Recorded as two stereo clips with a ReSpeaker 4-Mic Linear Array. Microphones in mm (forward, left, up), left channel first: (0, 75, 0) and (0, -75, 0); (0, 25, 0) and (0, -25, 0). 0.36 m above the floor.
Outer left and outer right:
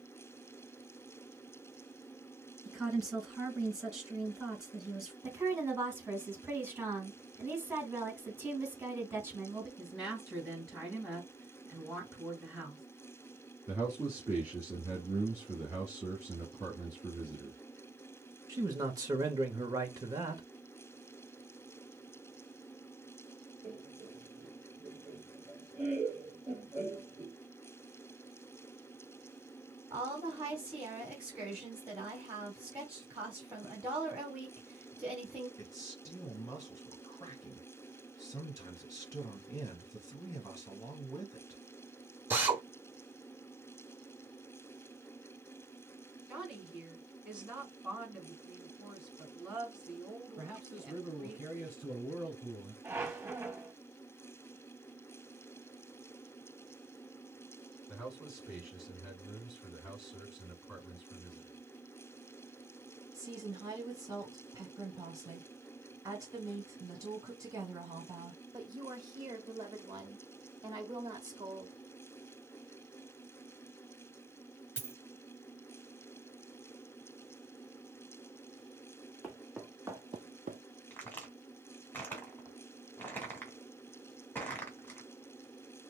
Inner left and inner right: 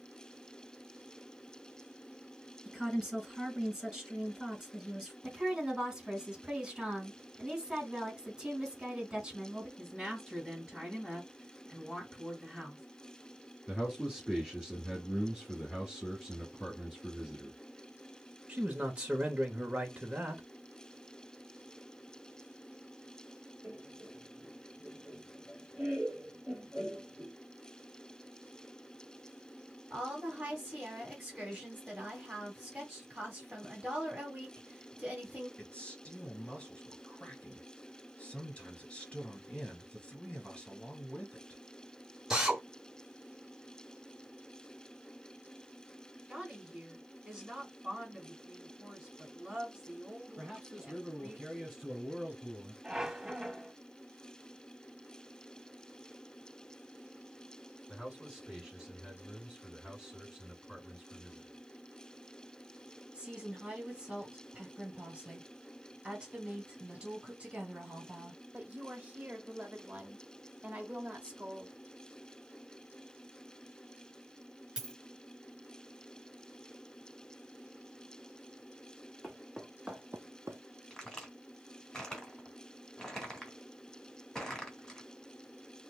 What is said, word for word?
He caught himself harboring such strange thoughts that he was... The current in the Bosphorus is pretty strong, and these sad relics of two misguided Dutchmen will be... His master then tied him up and walked toward the house. The house was spacious and had rooms for the house serfs and apartments for visitors. She was not surrendering her right to that. All the High Sierra excursions that I have sketched cost from a dollar a week to anything. Its steel muscles were cracking. Sometimes it stood on end, the three of us along with it. Johnny here is not fond of the Green Forest, but loves the old... Perhaps this river will carry us to a whirlpool. The house was spacious and had rooms for the house serfs and apartments for visitors. Season highly with salt, pepper and parsley. Add to the meat and let all cook together a half hour. But you are here, beloved one, and I will not scold.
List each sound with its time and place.
2.6 s a woman speaking: 5° right (ahead or behind), 3.5 m
5.2 s a woman speaking: 15° right (ahead or behind), 3 m
9.8 s a woman speaking: centre (ahead or behind), 4 m
13.7 s a man speaking: 15° right (ahead or behind), 3 m
18.5 s a man speaking: 25° right (ahead or behind), 0.9 m
23.6 s laughter: 15° right (ahead or behind), 1.5 m
29.9 s a woman speaking: 5° right (ahead or behind), 2 m
35.6 s a man speaking: 20° left (ahead or behind), 2.5 m
42.3 s a drill: 10° right (ahead or behind), 1.7 m
46.3 s a woman speaking: 5° right (ahead or behind), 2.5 m
50.4 s a man speaking: 5° right (ahead or behind), 3 m
52.8 s a squeak: 15° right (ahead or behind), 1.2 m
57.9 s a man speaking: 5° right (ahead or behind), 4.5 m
63.1 s a woman speaking: 25° right (ahead or behind), 2 m
68.5 s a woman speaking: 25° right (ahead or behind), 1.1 m
74.8 s a dropped coin: 5° right (ahead or behind), 4 m
79.2 s footsteps: centre (ahead or behind), 1.9 m; by 80.6 s 65° right (ahead or behind), 0.8 m
80.9 s a crack: 15° left (ahead or behind), 1.9 m